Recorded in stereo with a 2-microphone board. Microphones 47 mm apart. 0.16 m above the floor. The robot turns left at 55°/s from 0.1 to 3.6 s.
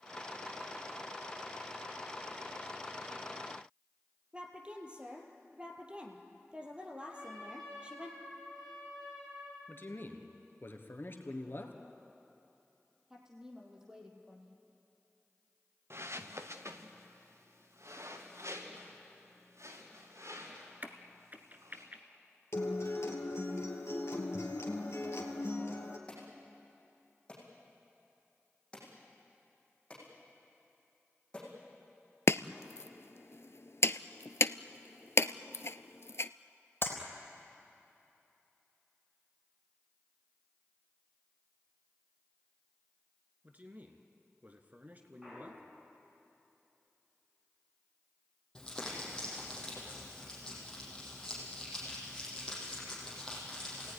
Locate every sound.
4.3 s a woman speaking: 20° right (ahead or behind), 3.5 m
7.1 s a trumpet: 10° right (ahead or behind), 8.5 m
9.7 s a man speaking: 50° left (ahead or behind), 2.5 m
13.1 s a woman speaking: 10° right (ahead or behind), 4.5 m
15.9 s footsteps: 60° right (ahead or behind), 1.8 m; by 21.8 s 80° right, 10.5 m
20.8 s a crack: 40° right (ahead or behind), 1.3 m
22.5 s a guitar: 70° left (ahead or behind), 3 m
26.1 s an alarm: 20° left (ahead or behind), 8 m
32.3 s chopping: 65° left (ahead or behind), 0.6 m
36.8 s a clap: 45° left (ahead or behind), 4 m
43.4 s a man speaking: 35° right (ahead or behind), 2.5 m
45.2 s a clunk: 15° right (ahead or behind), 8.5 m
48.5 s crumpling: 15° left (ahead or behind), 7.5 m